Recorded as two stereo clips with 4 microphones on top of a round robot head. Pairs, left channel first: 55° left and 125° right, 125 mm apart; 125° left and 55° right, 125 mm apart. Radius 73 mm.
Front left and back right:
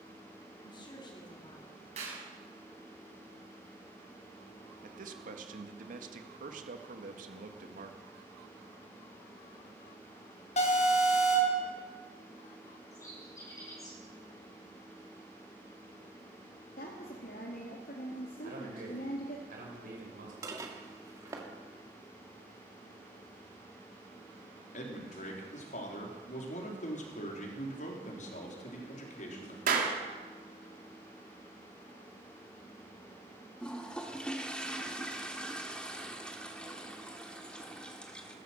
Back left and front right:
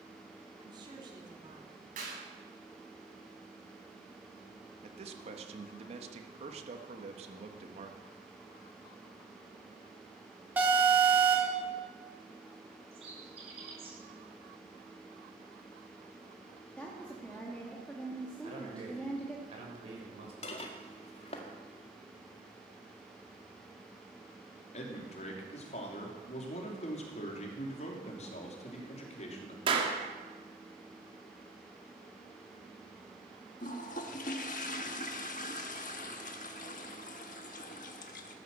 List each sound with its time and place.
0.6 s a woman speaking: straight ahead, 4 m; by 1.8 s 5° right, 2.5 m
2.0 s a clap: 80° right, 7.5 m
4.8 s a man speaking: 100° right, 1.7 m
10.6 s an alarm: 20° left, 5 m
12.9 s a bird: 10° right, 6.5 m
16.8 s a woman speaking: 40° left, 2 m
18.4 s a man speaking: 100° right, 6.5 m
20.4 s dishes clattering: 170° left, 1.9 m
24.7 s a man speaking: 85° left, 3.5 m
29.7 s a clap: 110° right, 3 m
33.6 s a toilet flushing: 140° left, 1.2 m